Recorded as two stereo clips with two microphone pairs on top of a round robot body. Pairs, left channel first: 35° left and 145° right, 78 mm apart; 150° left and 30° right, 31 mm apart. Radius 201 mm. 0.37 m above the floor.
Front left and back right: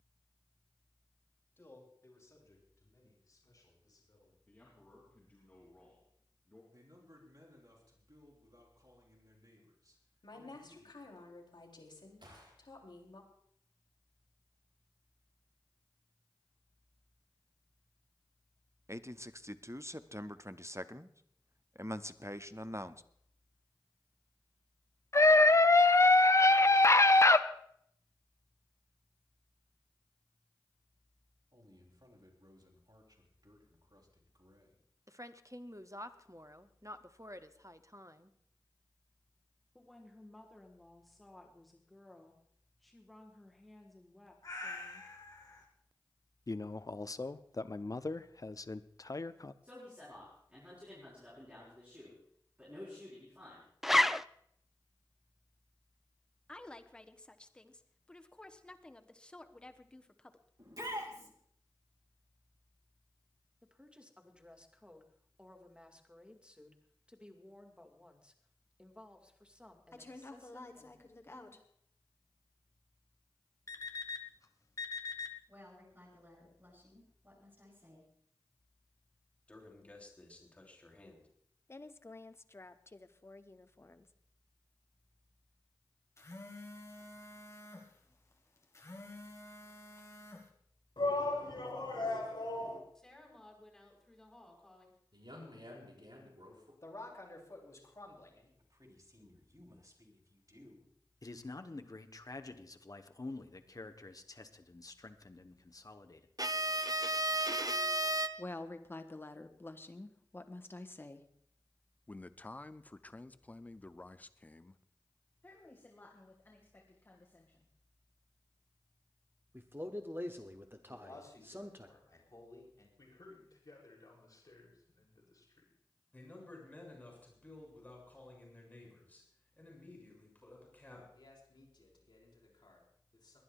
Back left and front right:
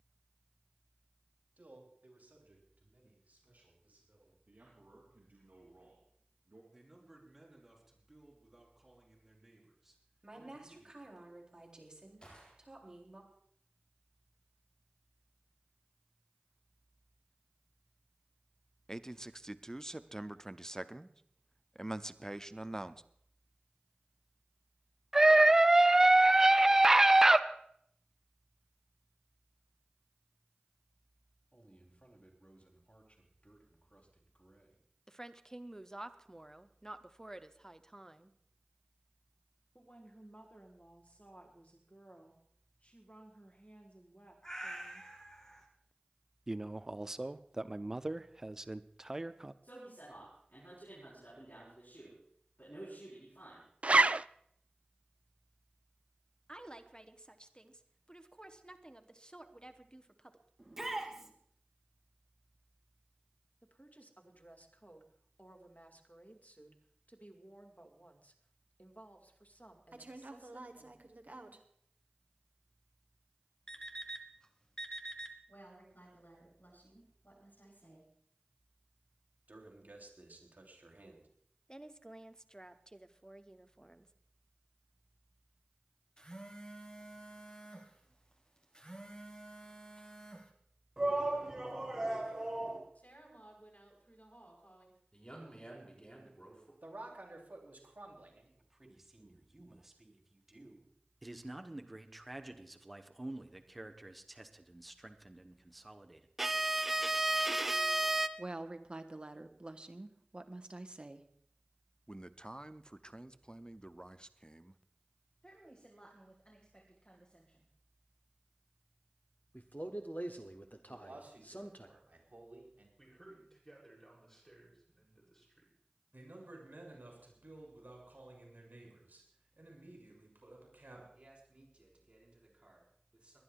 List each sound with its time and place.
1.6 s a man speaking: 25° right, 3.5 m; by 4.4 s straight ahead, 6.5 m
4.5 s a man speaking: 35° right, 4.5 m
6.7 s a man speaking: 110° right, 5.5 m
10.2 s a woman speaking: 30° left, 4 m
12.2 s a gunshot: 150° right, 9 m
18.9 s a man speaking: 150° right, 1.0 m
25.1 s a scream: 30° left, 1.1 m
31.5 s a man speaking: 170° right, 4 m
35.1 s a woman speaking: 145° right, 1.2 m
39.8 s a woman speaking: 125° left, 2 m
44.4 s a cat meowing: 75° left, 2.5 m
46.5 s a man speaking: 35° left, 0.9 m
49.6 s a man speaking: 140° left, 6 m
53.8 s a zipper: 65° right, 0.6 m
56.5 s a woman speaking: 105° left, 1.5 m
60.6 s a shout: 110° right, 3.5 m
63.6 s a woman speaking: 140° left, 2.5 m
69.9 s a woman speaking: 20° right, 1.9 m
73.7 s an alarm clock: 80° left, 1.2 m
75.5 s a woman speaking: 150° left, 9.5 m
79.5 s a man speaking: 40° right, 4 m
81.7 s a woman speaking: 85° left, 1.2 m
86.2 s a phone buzzing: 85° left, 2.0 m
91.0 s a shout: 30° left, 7 m
93.0 s a woman speaking: 115° left, 5.5 m
95.1 s a man speaking: 155° right, 6 m
96.8 s a man speaking: 15° right, 4.5 m
98.6 s a woman speaking: 110° right, 4 m
101.2 s a man speaking: 60° left, 1.6 m
106.4 s a violin: 115° right, 0.8 m
108.4 s a woman speaking: 10° right, 1.6 m
112.1 s a man speaking: 100° left, 1.0 m
115.4 s a woman speaking: 95° left, 2.5 m
119.5 s a man speaking: 160° left, 1.4 m
120.9 s a man speaking: 10° right, 5 m
123.0 s a man speaking: 70° left, 7.5 m
126.1 s a man speaking: 35° right, 7.5 m
131.1 s a man speaking: 15° left, 5.5 m